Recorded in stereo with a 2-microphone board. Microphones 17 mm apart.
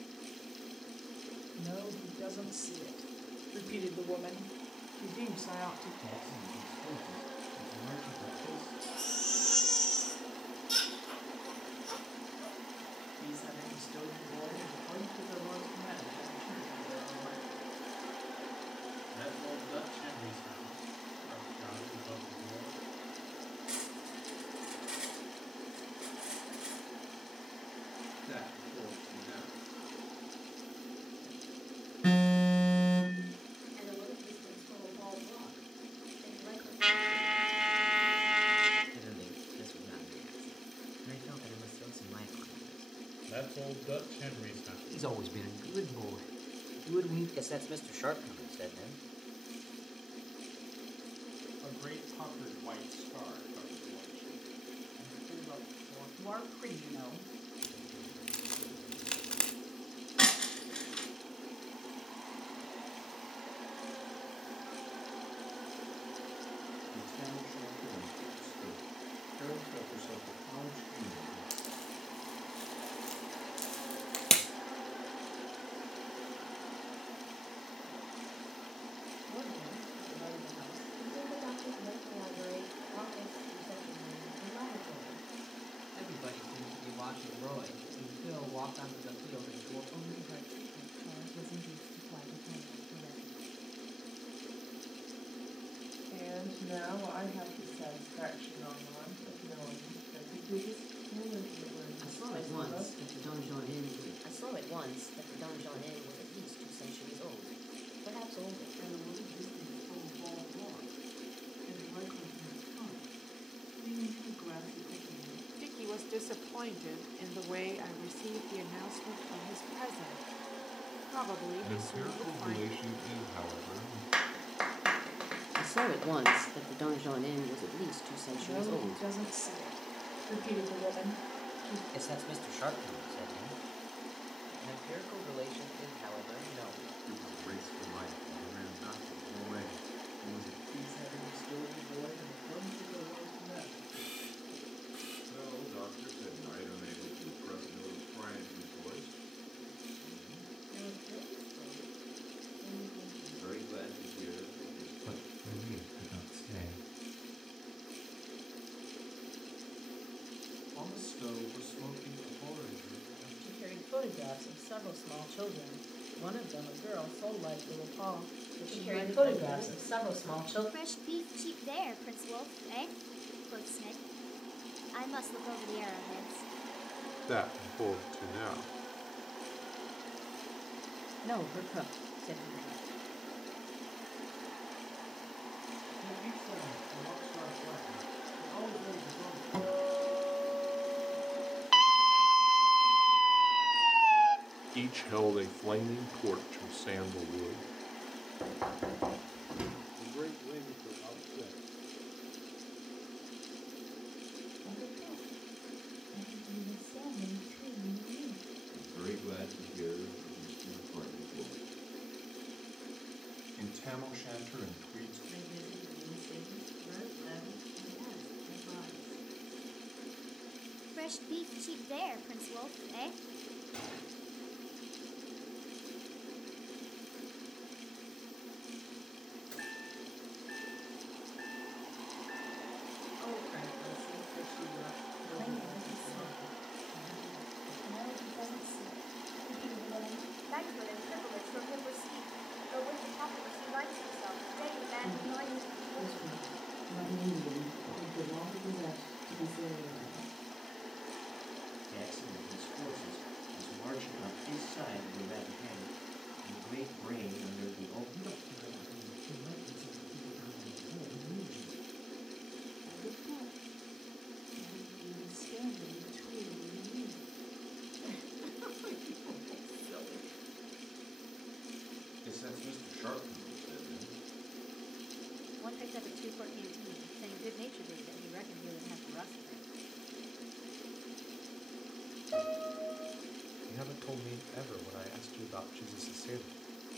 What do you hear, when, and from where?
1.6 s a woman speaking: 40° right (ahead or behind), 1.7 m; by 5.9 s 60° left (ahead or behind), 1.7 m
6.0 s a man speaking: 60° left (ahead or behind), 3.5 m
8.8 s a baby crying: 20° left (ahead or behind), 5.5 m
13.2 s a man speaking: 20° left (ahead or behind), 4 m
19.1 s a man speaking: 30° left (ahead or behind), 7 m
23.7 s cutlery clinking: 40° right (ahead or behind), 4.5 m
28.3 s a man speaking: 25° left (ahead or behind), 7 m
32.0 s an alarm: 55° left (ahead or behind), 5.5 m
33.8 s a woman speaking: 30° left (ahead or behind), 7 m
36.8 s a trumpet: 35° right (ahead or behind), 1.2 m
38.9 s a man speaking: 60° left (ahead or behind), 1.5 m
43.3 s a man speaking: 60° left (ahead or behind), 2.5 m
44.9 s a man speaking: 40° left (ahead or behind), 1.0 m
47.4 s a man speaking: 30° right (ahead or behind), 1.2 m
51.6 s a man speaking: 35° right (ahead or behind), 3 m
56.2 s a woman speaking: 30° right (ahead or behind), 2.5 m
57.6 s a crack: 55° left (ahead or behind), 1.2 m
60.2 s breaking glass: 35° left (ahead or behind), 1.9 m
66.9 s a man speaking: 25° left (ahead or behind), 5.5 m
71.5 s a pop: 20° left (ahead or behind), 3 m
79.3 s a woman speaking: 65° right (ahead or behind), 2.5 m
85.9 s a man speaking: 30° right (ahead or behind), 3.5 m
89.9 s a woman speaking: 50° right (ahead or behind), 2.5 m
96.1 s a woman speaking: 15° left (ahead or behind), 3.5 m
102.0 s a woman speaking: 70° right (ahead or behind), 4.5 m
104.2 s a woman speaking: 30° right (ahead or behind), 1.8 m
108.8 s a woman speaking: 50° left (ahead or behind), 3.5 m
115.6 s a woman speaking: 30° right (ahead or behind), 1.0 m
121.6 s a man speaking: 45° right (ahead or behind), 2 m
124.1 s a clap: 60° right (ahead or behind), 1.8 m
125.6 s a woman speaking: 15° right (ahead or behind), 0.7 m
128.4 s a woman speaking: 25° left (ahead or behind), 1.8 m
131.9 s a man speaking: 20° right (ahead or behind), 1.5 m
134.6 s a man speaking: 45° right (ahead or behind), 2 m
137.1 s a man speaking: 65° right (ahead or behind), 5 m
140.7 s a man speaking: 35° left (ahead or behind), 6 m
143.9 s a camera shutter: 10° left (ahead or behind), 5 m
145.3 s a man speaking: 40° left (ahead or behind), 5.5 m
150.7 s a woman speaking: 25° left (ahead or behind), 7 m
153.2 s a man speaking: 25° left (ahead or behind), 5 m
155.1 s a man speaking: 30° right (ahead or behind), 1.9 m
160.8 s a man speaking: 35° left (ahead or behind), 2.5 m
163.4 s a woman speaking: 15° right (ahead or behind), 1.7 m
168.7 s a woman speaking: 50° left (ahead or behind), 3 m
170.7 s a woman speaking: 30° left (ahead or behind), 0.8 m
177.3 s a man speaking: 30° left (ahead or behind), 0.9 m
181.2 s a woman speaking: 25° right (ahead or behind), 0.8 m
186.0 s a man speaking: 65° left (ahead or behind), 5 m
189.5 s a guitar: 80° right, 1.4 m
191.7 s a scream: 15° right (ahead or behind), 0.8 m
194.8 s a man speaking: 5° left (ahead or behind), 0.8 m
198.4 s knocking: 75° right (ahead or behind), 3.5 m
200.0 s a man speaking: 25° left (ahead or behind), 0.8 m
204.7 s a woman speaking: 65° left (ahead or behind), 2.0 m
208.7 s a man speaking: 5° left (ahead or behind), 4.5 m
213.6 s a man speaking: 55° right (ahead or behind), 2.5 m
215.3 s a woman speaking: 65° right (ahead or behind), 5 m
221.0 s a woman speaking: 20° right (ahead or behind), 0.7 m
223.7 s a gunshot: 45° left (ahead or behind), 2 m
229.5 s a chime: 50° left (ahead or behind), 6 m
233.2 s a woman speaking: 45° left (ahead or behind), 5.5 m
235.2 s a woman speaking: 55° right (ahead or behind), 2.5 m
237.8 s a woman speaking: 60° left (ahead or behind), 2.5 m
240.5 s a woman speaking: 65° right (ahead or behind), 2.5 m
245.0 s a woman speaking: 25° left (ahead or behind), 7.5 m
251.9 s a man speaking: 35° left (ahead or behind), 4.5 m
258.1 s a man speaking: 55° right (ahead or behind), 4 m
262.9 s a woman speaking: 30° left (ahead or behind), 1.3 m
268.0 s a giggle: 75° right (ahead or behind), 1.4 m
272.2 s a man speaking: 65° right (ahead or behind), 3 m
275.6 s a woman speaking: 20° right (ahead or behind), 1.2 m
282.3 s a piano: 30° left (ahead or behind), 7 m
283.7 s a man speaking: 20° right (ahead or behind), 1.3 m